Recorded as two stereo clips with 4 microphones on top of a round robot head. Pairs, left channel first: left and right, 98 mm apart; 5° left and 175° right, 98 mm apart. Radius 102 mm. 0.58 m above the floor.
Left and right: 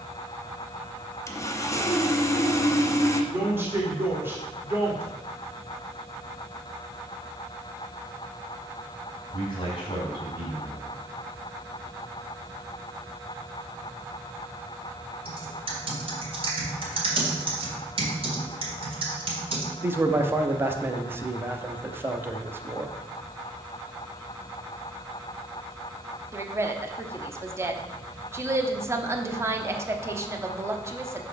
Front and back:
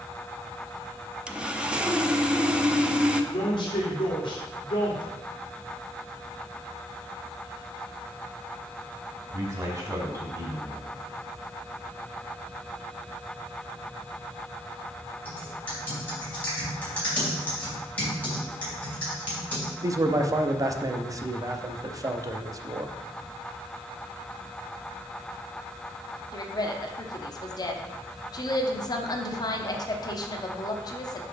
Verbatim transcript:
Don't stay doors. Don't. Replay struggles with demon. These were by far the best men in the city of Athens that fell during this war. He regretted that Hercules was dead. She lived in some undefined expectation of a voluptuous and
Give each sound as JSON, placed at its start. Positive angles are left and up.
{"t": 1.3, "sound": "sawing", "azimuth_deg": 115, "distance_m": 0.8}
{"t": 3.3, "sound": "a man speaking", "azimuth_deg": -25, "distance_m": 2.5}
{"t": 9.3, "sound": "a man speaking", "azimuth_deg": 130, "distance_m": 3.0}
{"t": 15.2, "sound": "typing on a keyboard", "azimuth_deg": -70, "distance_m": 2.5}
{"t": 19.8, "sound": "a man speaking", "azimuth_deg": -145, "distance_m": 0.8}
{"t": 26.3, "sound": "a woman speaking", "azimuth_deg": -30, "distance_m": 1.1}